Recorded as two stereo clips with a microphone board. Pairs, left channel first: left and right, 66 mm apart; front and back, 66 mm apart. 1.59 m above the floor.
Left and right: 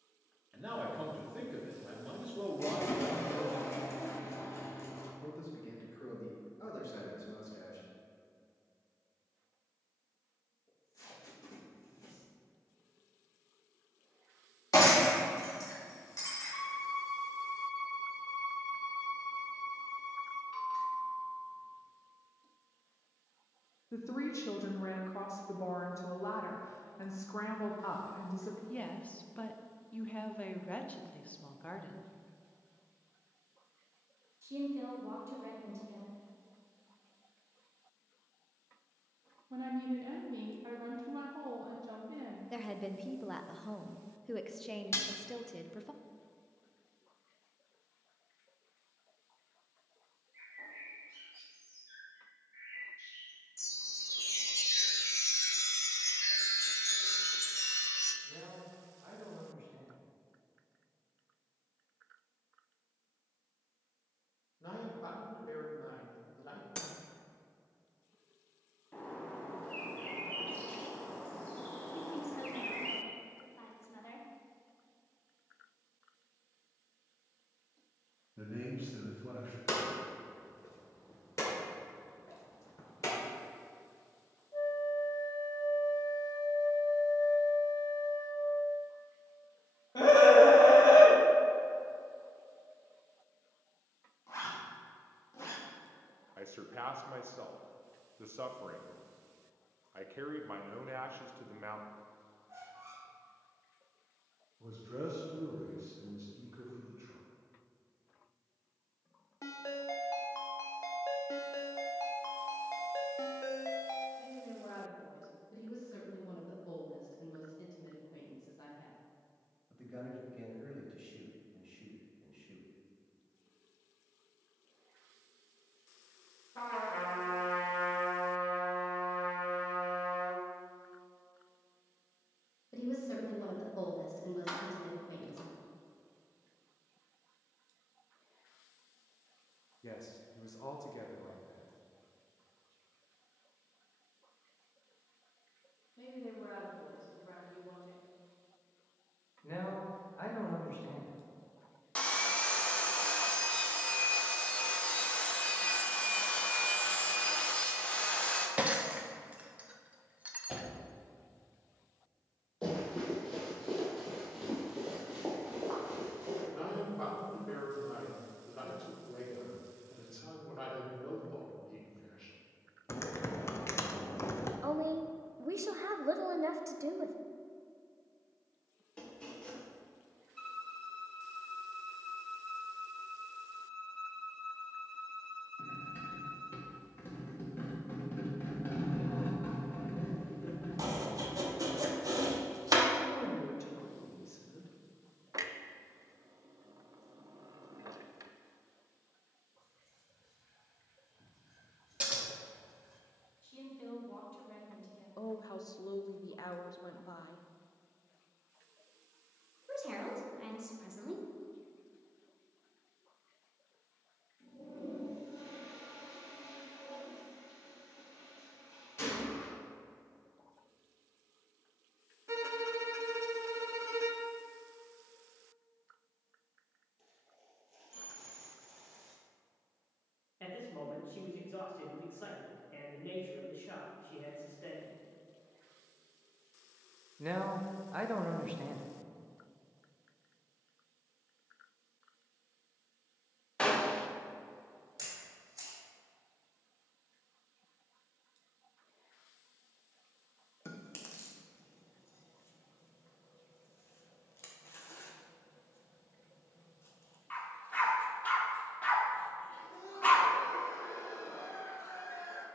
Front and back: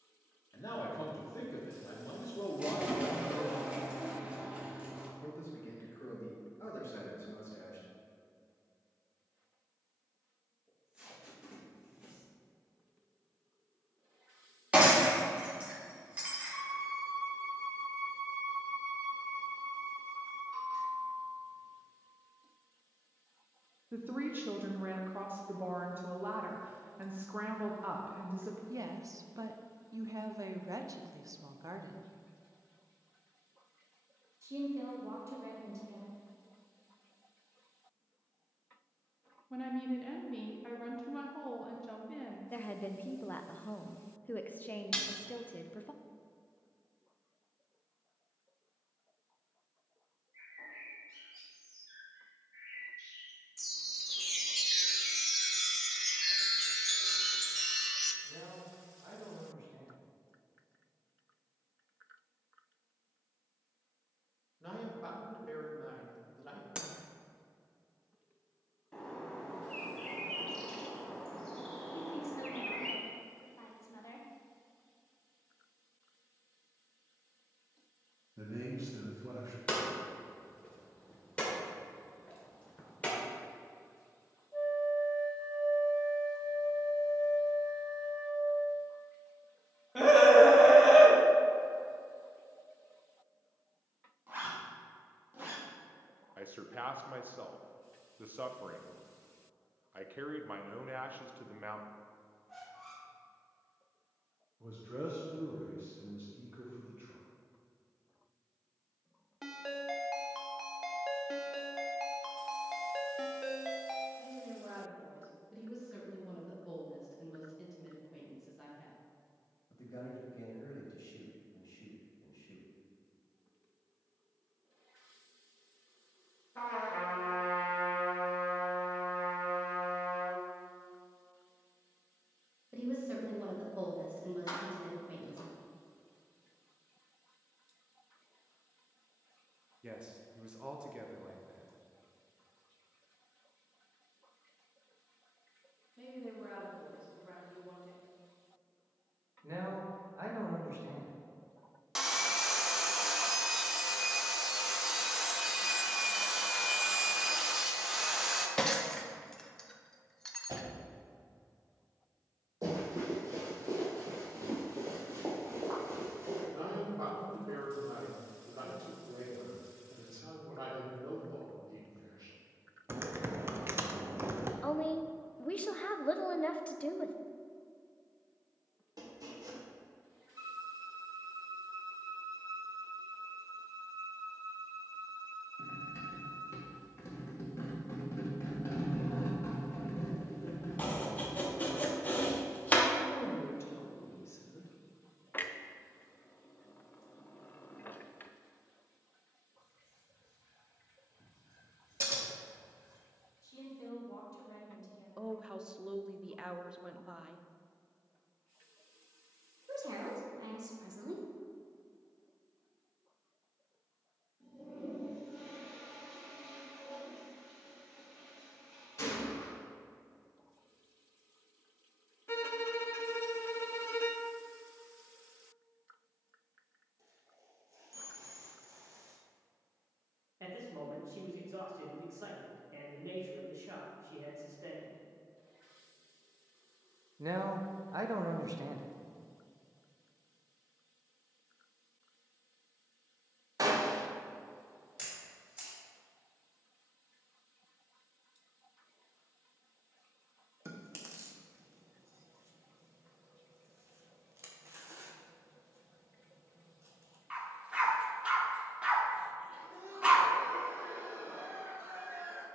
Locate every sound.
0.5 s a man speaking: 15° right, 1.3 m
2.6 s a squeak: 115° left, 1.3 m
5.2 s a man speaking: 50° left, 2 m
10.7 s tape being pulled: 105° left, 2.5 m
14.7 s breaking glass: 110° left, 3 m
16.5 s a violin: 55° left, 2 m
20.5 s a bell: straight behind, 3 m
23.9 s a woman speaking: 125° left, 0.7 m
28.7 s a woman speaking: 155° left, 0.7 m
34.4 s a woman speaking: 135° right, 1.1 m
39.5 s a woman speaking: 85° right, 0.7 m
42.5 s a woman speaking: 10° left, 0.5 m
44.9 s dishes clattering: 70° left, 0.8 m
50.3 s a bird: 140° right, 3 m
53.6 s a chime: 90° left, 0.7 m
58.2 s a man speaking: 140° right, 2.5 m
64.6 s a man speaking: 90° left, 2 m
66.8 s breaking glass: 135° left, 0.9 m
68.9 s a bird: 65° left, 1.6 m
71.9 s a woman speaking: 40° left, 1.5 m
78.4 s a man speaking: 145° right, 1.2 m
79.7 s hammering: 65° left, 2 m
84.5 s a flute: 85° left, 0.8 m
90.0 s a scream: 90° left, 2 m
94.3 s a zipper: 125° left, 2.0 m
96.4 s a man speaking: 125° right, 0.7 m
102.5 s a squeak: 85° right, 1.5 m
104.6 s a man speaking: 125° right, 1.0 m
109.4 s a ringtone: 95° left, 0.7 m
114.2 s a woman speaking: 130° left, 1.8 m
115.5 s a woman speaking: 95° left, 1.6 m
119.7 s a man speaking: 5° right, 1.7 m
126.5 s a trumpet: 60° left, 2.5 m
132.7 s a woman speaking: 120° left, 1.9 m
134.5 s keys jangling: 10° left, 1.9 m
139.8 s a man speaking: 105° left, 0.8 m
146.0 s a woman speaking: 105° left, 2.5 m
149.4 s a man speaking: 140° left, 1.6 m
151.9 s sawing: 110° left, 0.8 m
158.6 s breaking glass: 65° right, 0.7 m
160.5 s a door slam: 165° right, 1.0 m
162.6 s running footsteps: 165° left, 3 m; by 166.4 s 140° right, 2.5 m
166.5 s a man speaking: 170° left, 3 m
172.9 s typing on a keyboard: 135° left, 0.5 m
174.6 s a woman speaking: 65° right, 0.6 m
179.0 s chopping: 165° left, 1.5 m
180.4 s a violin: 165° left, 1.0 m
185.6 s cutlery clinking: 40° left, 1.5 m
190.8 s chopping: 65° right, 1.1 m
193.1 s a woman speaking: 45° left, 1.5 m
195.3 s a clunk: 60° right, 0.5 m
199.6 s whispering: 175° right, 2.5 m
202.0 s scissors: 150° right, 1.3 m
203.4 s a woman speaking: 30° left, 2.5 m
205.2 s a woman speaking: 105° left, 0.5 m
209.7 s a woman speaking: 170° right, 1.2 m
214.4 s a toilet flushing: 85° left, 3 m
219.0 s a gunshot: 45° left, 2 m
222.3 s a violin: 50° right, 0.7 m
227.0 s a dropped coin: 170° right, 3 m
230.4 s a man speaking: 145° left, 2 m
237.2 s a man speaking: 160° right, 0.7 m
243.6 s a gunshot: 165° left, 0.8 m
245.0 s a camera shutter: 115° right, 3 m
250.7 s chewing: 135° left, 1.1 m
257.3 s a dog barking: 125° left, 1.3 m
259.5 s laughter: 130° left, 1.7 m